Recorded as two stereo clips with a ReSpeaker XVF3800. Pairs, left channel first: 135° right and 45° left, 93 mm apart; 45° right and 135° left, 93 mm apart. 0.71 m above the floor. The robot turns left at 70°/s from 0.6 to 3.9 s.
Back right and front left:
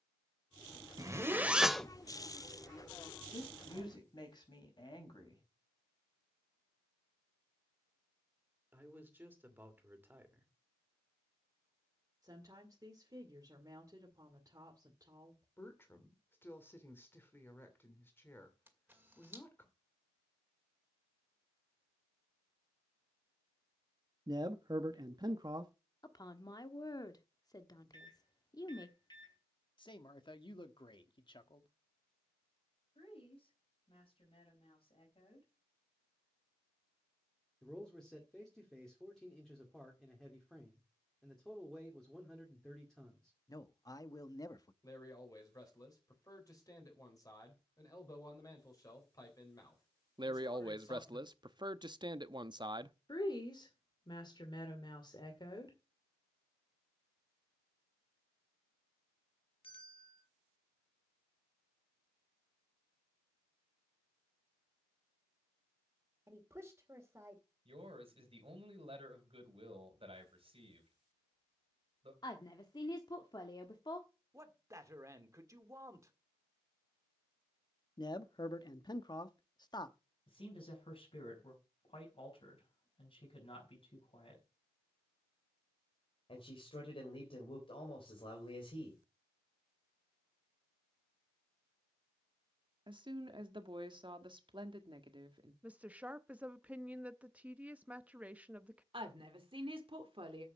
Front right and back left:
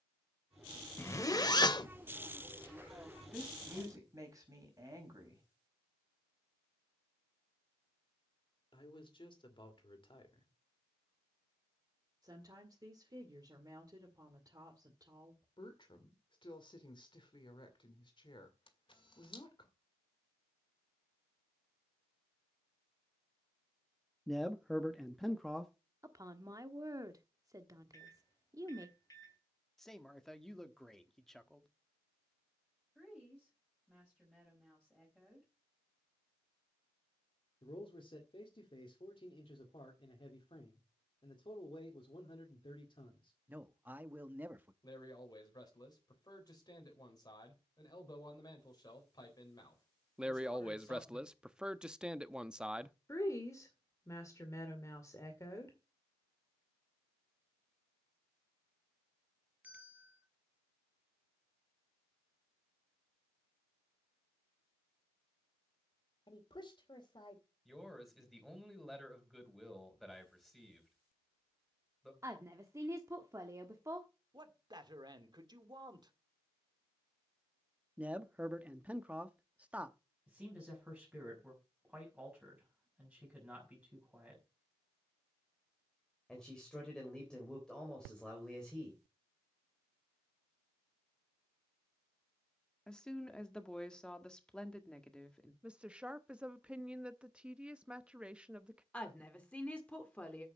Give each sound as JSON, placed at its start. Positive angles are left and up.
{"t": 1.0, "sound": "a zipper", "azimuth_deg": 10, "distance_m": 0.6}
{"t": 3.3, "sound": "a woman speaking", "azimuth_deg": -130, "distance_m": 4.5}
{"t": 8.7, "sound": "a man speaking", "azimuth_deg": -25, "distance_m": 2.5}
{"t": 12.2, "sound": "a woman speaking", "azimuth_deg": 90, "distance_m": 2.0}
{"t": 15.6, "sound": "a woman speaking", "azimuth_deg": -70, "distance_m": 2.0}
{"t": 18.7, "sound": "a camera shutter", "azimuth_deg": -25, "distance_m": 2.0}
{"t": 24.3, "sound": "a man speaking", "azimuth_deg": 45, "distance_m": 0.8}
{"t": 26.0, "sound": "a woman speaking", "azimuth_deg": -175, "distance_m": 1.3}
{"t": 27.9, "sound": "a microwave", "azimuth_deg": -95, "distance_m": 3.0}
{"t": 29.8, "sound": "a man speaking", "azimuth_deg": -130, "distance_m": 1.3}
{"t": 33.0, "sound": "a woman speaking", "azimuth_deg": -130, "distance_m": 5.5}
{"t": 37.6, "sound": "a man speaking", "azimuth_deg": -50, "distance_m": 2.0}
{"t": 43.5, "sound": "a man speaking", "azimuth_deg": -160, "distance_m": 0.9}
{"t": 44.8, "sound": "a man speaking", "azimuth_deg": -85, "distance_m": 3.5}
{"t": 50.2, "sound": "a man speaking", "azimuth_deg": 55, "distance_m": 0.7}
{"t": 53.1, "sound": "a woman speaking", "azimuth_deg": -100, "distance_m": 1.9}
{"t": 59.6, "sound": "a bell", "azimuth_deg": -150, "distance_m": 3.5}
{"t": 66.3, "sound": "a woman speaking", "azimuth_deg": -20, "distance_m": 2.5}
{"t": 67.7, "sound": "a man speaking", "azimuth_deg": 45, "distance_m": 3.5}
{"t": 72.2, "sound": "a woman speaking", "azimuth_deg": -170, "distance_m": 1.3}
{"t": 74.3, "sound": "a man speaking", "azimuth_deg": 100, "distance_m": 1.7}
{"t": 78.0, "sound": "a man speaking", "azimuth_deg": -155, "distance_m": 0.9}
{"t": 80.3, "sound": "a man speaking", "azimuth_deg": -145, "distance_m": 5.0}
{"t": 86.3, "sound": "a man speaking", "azimuth_deg": -125, "distance_m": 3.5}
{"t": 92.9, "sound": "a woman speaking", "azimuth_deg": 35, "distance_m": 1.5}
{"t": 95.6, "sound": "a woman speaking", "azimuth_deg": 85, "distance_m": 0.8}
{"t": 98.9, "sound": "a woman speaking", "azimuth_deg": 30, "distance_m": 1.6}